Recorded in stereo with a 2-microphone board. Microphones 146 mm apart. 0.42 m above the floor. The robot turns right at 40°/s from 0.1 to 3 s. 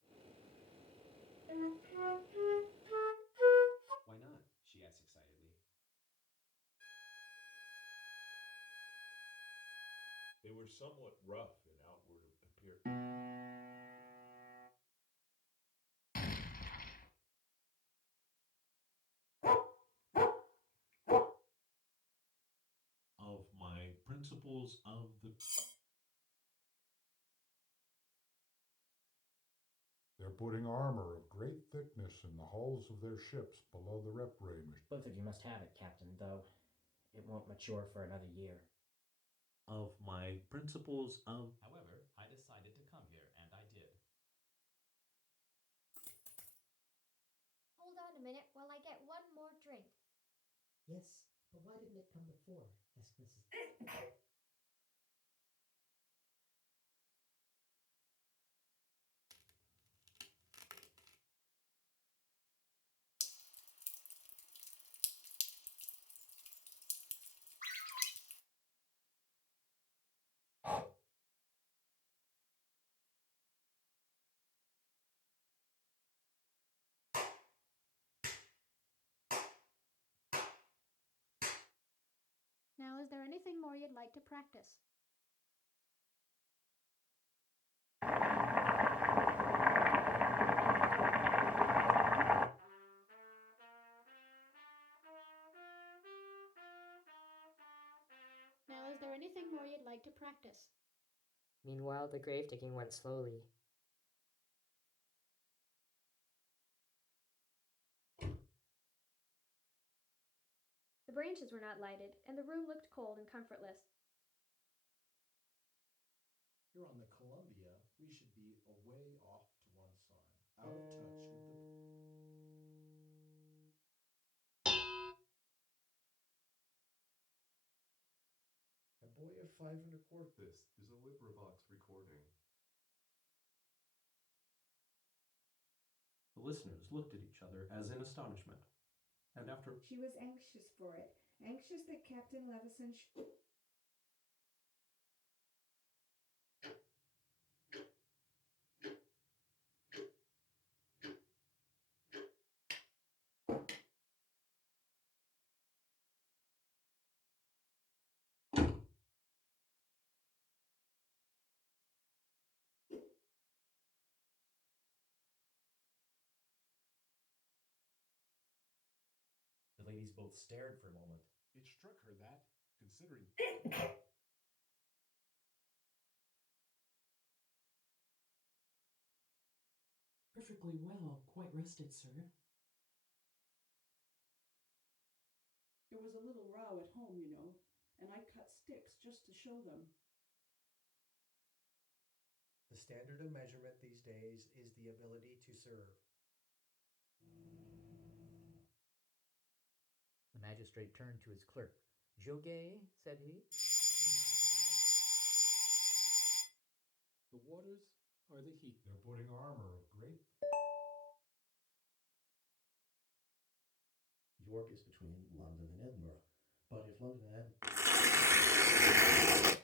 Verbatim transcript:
Why not? She asked excitedly. They were somewhat rough in outward appearance. Of my principles of the... They're putting armor of great thickness in the hulls of their ships below the rep range. Both of you must have it, Captain, though it won't mature for another year. Of my principles of... However, I decided to come here, and I did. Hold on a minute while I get one more drink. Yes, but why didn't it come before? Asked Missus Now, is there anything more you'd like to practice? Now, is there anything more you'd like to practice? Meanwhile, the grave digging went slowly. The branches were not lighted, and the room looked cold and comfortless. You're on the Columbia. We should be away off to one side, out of touch with the... A boy of five and a quarter. This is a LibriVox recording. The listeners looked at each other as in astonishment. And after... She was anxious for it. Anxious that Captain Levison sh... The ladies both stared for a moment. It struck her that, considering... Perfectly well, quite rested, sir. There was a little row at home, you know, and I cut sticks just to show them. The standard of measurement these days is the ability to serve. The magistrate turned to his clerk. "Joguet," said he. The waters are the heat. They're putting armor of great... York is between London and Edinburgh, but if London and Edinburgh...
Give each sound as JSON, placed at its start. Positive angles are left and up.
{"t": 1.5, "sound": "a flute", "azimuth_deg": -95, "distance_m": 0.7}
{"t": 4.1, "sound": "a man speaking", "side_deg": 30, "distance_m": 2.0}
{"t": 6.8, "sound": "a violin", "side_deg": 10, "distance_m": 0.9}
{"t": 10.4, "sound": "a man speaking", "side_deg": 45, "distance_m": 1.8}
{"t": 12.8, "sound": "a piano", "side_deg": -85, "distance_m": 0.9}
{"t": 16.1, "sound": "an explosion", "side_deg": 75, "distance_m": 1.5}
{"t": 19.4, "sound": "a dog barking", "side_deg": 70, "distance_m": 0.9}
{"t": 23.2, "sound": "a man speaking", "side_deg": -45, "distance_m": 4.0}
{"t": 25.4, "sound": "cutlery clinking", "side_deg": -25, "distance_m": 0.9}
{"t": 30.2, "sound": "a man speaking", "side_deg": 30, "distance_m": 1.4}
{"t": 34.9, "sound": "a man speaking", "side_deg": -30, "distance_m": 1.1}
{"t": 39.7, "sound": "a man speaking", "side_deg": -15, "distance_m": 0.8}
{"t": 41.6, "sound": "a man speaking", "side_deg": -40, "distance_m": 1.8}
{"t": 45.9, "sound": "a dropped coin", "side_deg": 15, "distance_m": 3.0}
{"t": 47.8, "sound": "a woman speaking", "side_deg": -25, "distance_m": 1.7}
{"t": 50.9, "sound": "a man speaking", "side_deg": -45, "distance_m": 2.5}
{"t": 53.5, "sound": "a sneeze", "side_deg": -65, "distance_m": 3.0}
{"t": 59.3, "sound": "a crack", "side_deg": -25, "distance_m": 1.2}
{"t": 63.2, "sound": "dripping", "side_deg": 45, "distance_m": 1.2}
{"t": 67.6, "sound": "a ringtone", "side_deg": -65, "distance_m": 5.0}
{"t": 70.6, "sound": "breathing", "side_deg": -10, "distance_m": 0.8}
{"t": 77.1, "sound": "a clap", "side_deg": -70, "distance_m": 4.0}
{"t": 82.8, "sound": "a woman speaking", "side_deg": 15, "distance_m": 0.8}
{"t": 88.0, "sound": "boiling", "side_deg": -10, "distance_m": 1.1}
{"t": 92.6, "sound": "a trumpet", "side_deg": -80, "distance_m": 3.0}
{"t": 98.7, "sound": "a woman speaking", "side_deg": -50, "distance_m": 1.2}
{"t": 101.6, "sound": "a man speaking", "side_deg": 25, "distance_m": 0.8}
{"t": 108.2, "sound": "a door slam", "side_deg": -75, "distance_m": 6.0}
{"t": 111.1, "sound": "a woman speaking", "side_deg": -5, "distance_m": 0.8}
{"t": 116.7, "sound": "a man speaking", "side_deg": -60, "distance_m": 4.0}
{"t": 120.6, "sound": "a guitar", "side_deg": -85, "distance_m": 3.5}
{"t": 124.7, "sound": "dishes clattering", "side_deg": -5, "distance_m": 0.6}
{"t": 129.0, "sound": "a man speaking", "side_deg": -60, "distance_m": 2.0}
{"t": 130.4, "sound": "a man speaking", "side_deg": -25, "distance_m": 3.5}
{"t": 136.4, "sound": "a man speaking", "side_deg": -15, "distance_m": 2.5}
{"t": 139.8, "sound": "a woman speaking", "side_deg": -70, "distance_m": 4.5}
{"t": 143.2, "sound": "a whoosh", "side_deg": 40, "distance_m": 1.1}
{"t": 146.6, "sound": "ticking", "side_deg": -80, "distance_m": 4.5}
{"t": 152.7, "sound": "tapping", "side_deg": -75, "distance_m": 3.0}
{"t": 158.5, "sound": "a door slam", "side_deg": -40, "distance_m": 2.5}
{"t": 162.9, "sound": "a whoosh", "side_deg": 50, "distance_m": 1.7}
{"t": 169.8, "sound": "a man speaking", "side_deg": -60, "distance_m": 2.5}
{"t": 171.5, "sound": "a man speaking", "side_deg": -5, "distance_m": 2.5}
{"t": 173.4, "sound": "a sneeze", "side_deg": 60, "distance_m": 1.7}
{"t": 180.3, "sound": "a woman speaking", "side_deg": -75, "distance_m": 4.5}
{"t": 185.9, "sound": "a woman speaking", "side_deg": -70, "distance_m": 6.0}
{"t": 192.7, "sound": "a man speaking", "side_deg": -65, "distance_m": 1.8}
{"t": 197.2, "sound": "a microwave", "side_deg": -65, "distance_m": 4.5}
{"t": 200.3, "sound": "a man speaking", "side_deg": -20, "distance_m": 1.0}
{"t": 203.5, "sound": "a fire alarm", "side_deg": -65, "distance_m": 4.5}
{"t": 207.3, "sound": "a man speaking", "side_deg": -25, "distance_m": 1.2}
{"t": 208.8, "sound": "a man speaking", "side_deg": -60, "distance_m": 5.0}
{"t": 210.4, "sound": "a ringtone", "side_deg": 65, "distance_m": 0.6}
{"t": 214.4, "sound": "a man speaking", "side_deg": -70, "distance_m": 3.0}
{"t": 217.6, "sound": "tearing paper", "side_deg": -20, "distance_m": 0.6}